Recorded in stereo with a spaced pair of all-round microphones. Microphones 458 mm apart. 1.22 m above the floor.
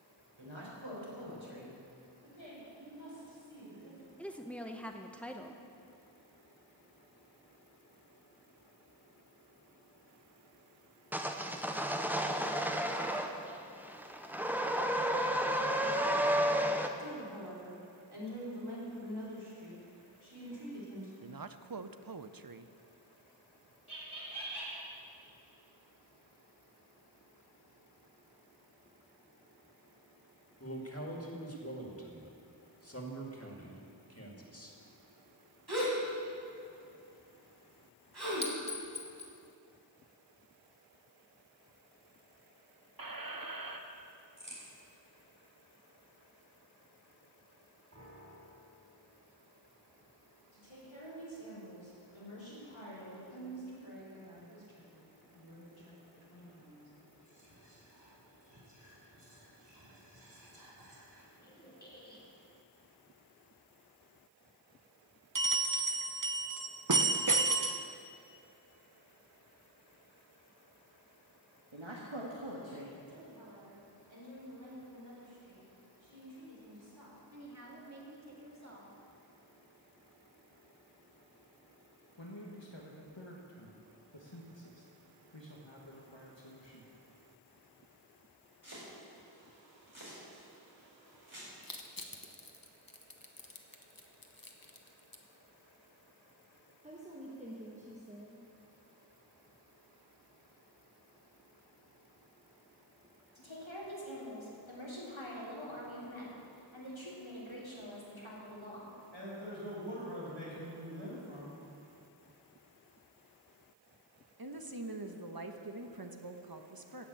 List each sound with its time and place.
0.4 s a woman speaking: 75° right (ahead or behind), 4 m
2.2 s a woman speaking: 75° right (ahead or behind), 5.5 m
4.2 s a woman speaking: 5° left (ahead or behind), 0.7 m
11.1 s sawing: 5° right (ahead or behind), 0.7 m
17.0 s a woman speaking: 60° right (ahead or behind), 3.5 m
21.2 s a woman speaking: 50° right (ahead or behind), 0.5 m
23.9 s laughter: 60° right (ahead or behind), 3.5 m
30.6 s a man speaking: 30° left (ahead or behind), 2.0 m
35.7 s a gasp: 55° right (ahead or behind), 3 m
38.4 s a clink: 10° left (ahead or behind), 1.7 m
43.0 s a squeak: 45° right (ahead or behind), 0.9 m
44.4 s a crack: 80° right, 3 m
47.9 s a piano: 40° right (ahead or behind), 3.5 m
50.5 s a woman speaking: 80° left, 5 m
53.3 s a woman speaking: 50° left (ahead or behind), 4.5 m
57.1 s whispering: 65° right (ahead or behind), 5 m
61.4 s a squeak: 20° left (ahead or behind), 2.5 m
65.3 s a bell: 45° right (ahead or behind), 0.7 m
71.7 s a woman speaking: 75° right (ahead or behind), 1.6 m
73.1 s a woman speaking: 70° right (ahead or behind), 5 m
77.3 s a woman speaking: 35° right (ahead or behind), 2.5 m
82.2 s a man speaking: 70° left (ahead or behind), 1.4 m
88.6 s chopping: 85° right, 4 m
91.6 s crushing: 45° left (ahead or behind), 1.0 m
96.8 s a woman speaking: 15° right (ahead or behind), 1.3 m
103.3 s a woman speaking: 80° left, 3.5 m
109.1 s a man speaking: 75° right (ahead or behind), 5.5 m
114.4 s a woman speaking: 50° right (ahead or behind), 1.0 m